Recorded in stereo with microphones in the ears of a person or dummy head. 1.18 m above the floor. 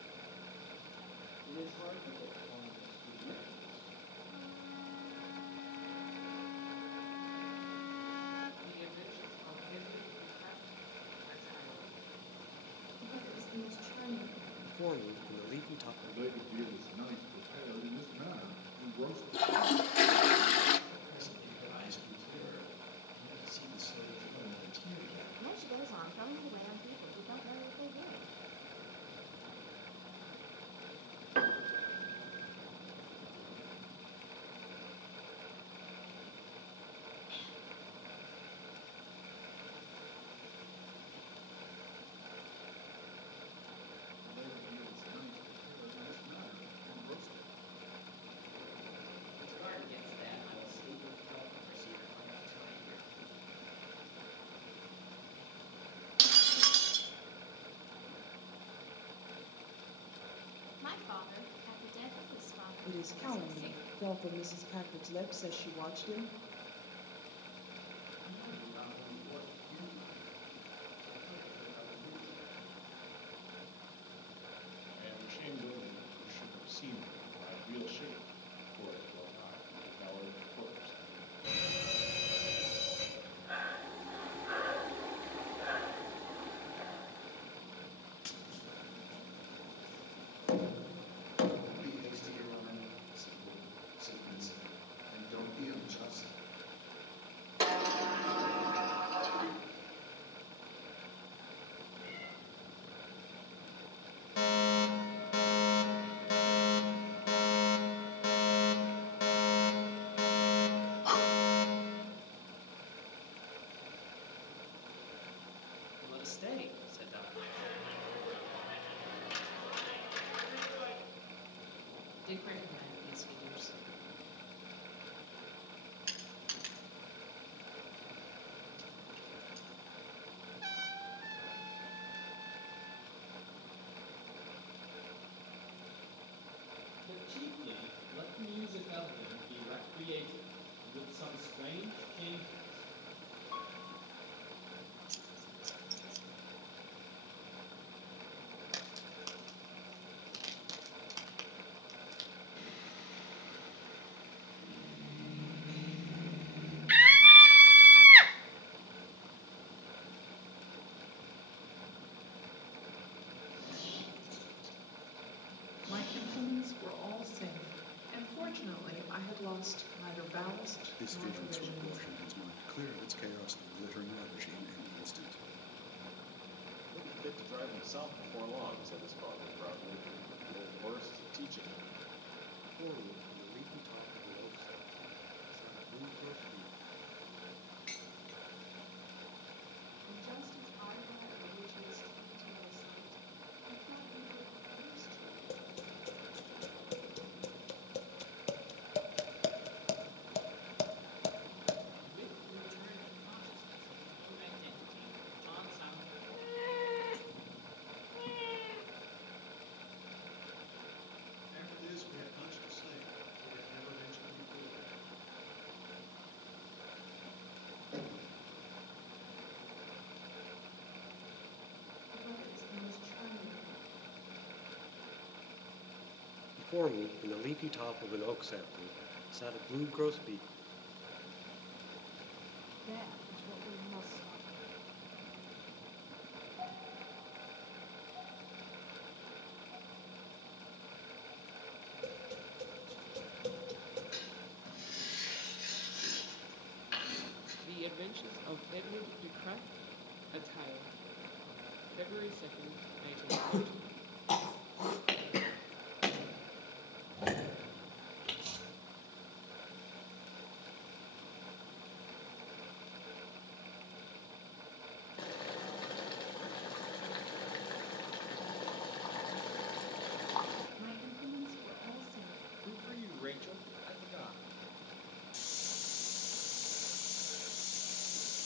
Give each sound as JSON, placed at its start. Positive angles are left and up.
{"t": 1.4, "sound": "a woman speaking", "side_deg": 35, "distance_m": 2.5}
{"t": 4.3, "sound": "a flute", "side_deg": 50, "distance_m": 1.0}
{"t": 8.6, "sound": "a woman speaking", "side_deg": 85, "distance_m": 7.0}
{"t": 13.0, "sound": "a woman speaking", "side_deg": 65, "distance_m": 4.0}
{"t": 14.7, "sound": "a man speaking", "side_deg": 65, "distance_m": 0.6}
{"t": 16.0, "sound": "a man speaking", "side_deg": -45, "distance_m": 1.1}
{"t": 19.3, "sound": "a toilet flushing", "side_deg": 40, "distance_m": 0.6}
{"t": 20.9, "sound": "a man speaking", "side_deg": 60, "distance_m": 5.5}
{"t": 25.4, "sound": "a woman speaking", "side_deg": -65, "distance_m": 0.6}
{"t": 31.4, "sound": "a piano", "side_deg": -45, "distance_m": 0.9}
{"t": 37.3, "sound": "whispering", "side_deg": 90, "distance_m": 6.0}
{"t": 44.2, "sound": "a man speaking", "side_deg": -70, "distance_m": 1.7}
{"t": 49.4, "sound": "a man speaking", "side_deg": 80, "distance_m": 6.5}
{"t": 56.2, "sound": "breaking glass", "side_deg": -65, "distance_m": 0.9}
{"t": 60.8, "sound": "a woman speaking", "side_deg": 85, "distance_m": 2.0}
{"t": 62.9, "sound": "a woman speaking", "side_deg": 20, "distance_m": 1.0}
{"t": 68.2, "sound": "a man speaking", "side_deg": 80, "distance_m": 5.5}
{"t": 75.0, "sound": "a man speaking", "side_deg": 35, "distance_m": 2.0}
{"t": 81.4, "sound": "a fire alarm", "side_deg": 35, "distance_m": 5.0}
{"t": 83.2, "sound": "breathing", "side_deg": -15, "distance_m": 1.3}
{"t": 88.2, "sound": "tapping", "side_deg": 70, "distance_m": 1.8}
{"t": 91.6, "sound": "a man speaking", "side_deg": 70, "distance_m": 6.0}
{"t": 97.6, "sound": "a sliding door", "side_deg": -25, "distance_m": 2.5}
{"t": 102.0, "sound": "a cat meowing", "side_deg": 55, "distance_m": 4.5}
{"t": 104.4, "sound": "a fire alarm", "side_deg": 60, "distance_m": 2.5}
{"t": 111.0, "sound": "breathing", "side_deg": 85, "distance_m": 0.8}
{"t": 116.0, "sound": "a man speaking", "side_deg": 65, "distance_m": 2.0}
{"t": 117.3, "sound": "a clap", "side_deg": 75, "distance_m": 3.0}
{"t": 122.3, "sound": "a woman speaking", "side_deg": 85, "distance_m": 3.5}
{"t": 126.1, "sound": "crushing", "side_deg": -20, "distance_m": 2.5}
{"t": 130.6, "sound": "a trumpet", "side_deg": -15, "distance_m": 0.5}
{"t": 137.1, "sound": "a man speaking", "side_deg": -25, "distance_m": 1.5}
{"t": 143.5, "sound": "a piano", "side_deg": 90, "distance_m": 1.2}
{"t": 145.1, "sound": "scissors", "side_deg": -45, "distance_m": 0.9}
{"t": 148.7, "sound": "a crack", "side_deg": -10, "distance_m": 0.8}
{"t": 152.6, "sound": "singing", "side_deg": 85, "distance_m": 7.0}
{"t": 156.9, "sound": "a scream", "side_deg": -10, "distance_m": 0.6}
{"t": 163.3, "sound": "a zipper", "side_deg": 55, "distance_m": 7.0}
{"t": 165.9, "sound": "a woman speaking", "side_deg": 15, "distance_m": 3.0}
{"t": 171.0, "sound": "a man speaking", "side_deg": 45, "distance_m": 0.6}
{"t": 176.9, "sound": "a man speaking", "side_deg": -20, "distance_m": 2.0}
{"t": 182.6, "sound": "a man speaking", "side_deg": -55, "distance_m": 0.7}
{"t": 187.9, "sound": "dishes clattering", "side_deg": 10, "distance_m": 0.6}
{"t": 190.0, "sound": "a woman speaking", "side_deg": -80, "distance_m": 2.0}
{"t": 195.5, "sound": "tapping", "side_deg": 35, "distance_m": 0.8}
{"t": 201.9, "sound": "a man speaking", "side_deg": -70, "distance_m": 2.0}
{"t": 206.2, "sound": "a cat meowing", "side_deg": 45, "distance_m": 0.8}
{"t": 211.5, "sound": "a man speaking", "side_deg": 70, "distance_m": 3.5}
{"t": 217.9, "sound": "knocking", "side_deg": -25, "distance_m": 3.0}
{"t": 222.1, "sound": "a woman speaking", "side_deg": 75, "distance_m": 5.0}
{"t": 226.6, "sound": "a man speaking", "side_deg": 0, "distance_m": 0.5}
{"t": 232.8, "sound": "a woman speaking", "side_deg": -5, "distance_m": 0.6}
{"t": 236.6, "sound": "a bell", "side_deg": -30, "distance_m": 2.5}
{"t": 242.0, "sound": "tapping", "side_deg": -35, "distance_m": 3.0}
{"t": 244.1, "sound": "writing", "side_deg": 60, "distance_m": 5.5}
{"t": 247.6, "sound": "a woman speaking", "side_deg": -25, "distance_m": 0.5}
{"t": 253.3, "sound": "throat clearing", "side_deg": 40, "distance_m": 0.8}
{"t": 255.1, "sound": "a clap", "side_deg": 5, "distance_m": 2.0}
{"t": 258.4, "sound": "chopping", "side_deg": -30, "distance_m": 0.9}
{"t": 265.2, "sound": "boiling", "side_deg": 25, "distance_m": 1.0}
{"t": 270.8, "sound": "a woman speaking", "side_deg": -55, "distance_m": 1.9}
{"t": 272.6, "sound": "a man speaking", "side_deg": 10, "distance_m": 1.1}
{"t": 275.3, "sound": "a hiss", "side_deg": 65, "distance_m": 1.3}